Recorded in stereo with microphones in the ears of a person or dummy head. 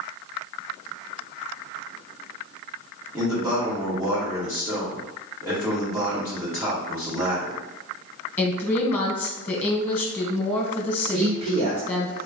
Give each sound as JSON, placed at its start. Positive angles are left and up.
{"t": 3.1, "sound": "a man speaking", "side_deg": -10, "distance_m": 1.5}
{"t": 8.4, "sound": "a woman speaking", "side_deg": 10, "distance_m": 0.9}
{"t": 11.1, "sound": "a man speaking", "side_deg": 5, "distance_m": 2.0}